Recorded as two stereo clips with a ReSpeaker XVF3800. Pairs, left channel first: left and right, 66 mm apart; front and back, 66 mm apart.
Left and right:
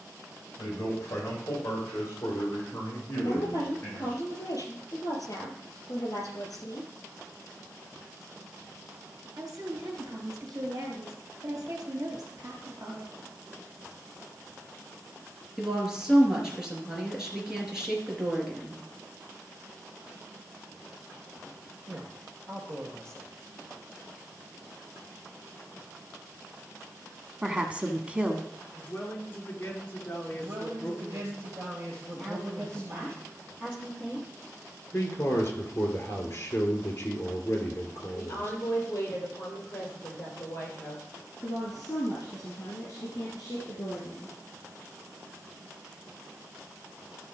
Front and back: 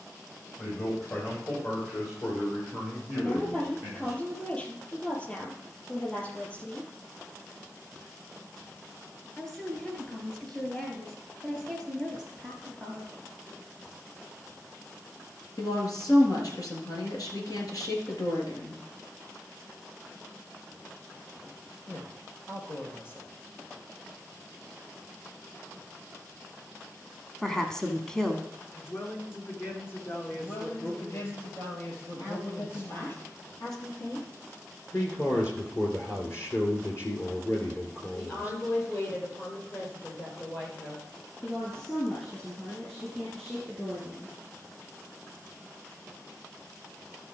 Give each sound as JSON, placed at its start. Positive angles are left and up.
{"t": 0.6, "sound": "a man speaking", "azimuth_deg": 50, "distance_m": 6.0}
{"t": 3.1, "sound": "a woman speaking", "azimuth_deg": 65, "distance_m": 5.0}
{"t": 9.4, "sound": "a woman speaking", "azimuth_deg": -75, "distance_m": 3.0}
{"t": 15.6, "sound": "a woman speaking", "azimuth_deg": -10, "distance_m": 3.5}
{"t": 21.9, "sound": "a man speaking", "azimuth_deg": -50, "distance_m": 4.5}
{"t": 27.4, "sound": "a woman speaking", "azimuth_deg": -60, "distance_m": 1.1}
{"t": 28.8, "sound": "a man speaking", "azimuth_deg": 30, "distance_m": 2.5}
{"t": 30.3, "sound": "a man speaking", "azimuth_deg": -50, "distance_m": 4.5}
{"t": 32.2, "sound": "a woman speaking", "azimuth_deg": 10, "distance_m": 4.0}
{"t": 34.9, "sound": "a man speaking", "azimuth_deg": 40, "distance_m": 2.5}
{"t": 38.1, "sound": "a woman speaking", "azimuth_deg": 40, "distance_m": 5.0}
{"t": 41.4, "sound": "a woman speaking", "azimuth_deg": 65, "distance_m": 3.0}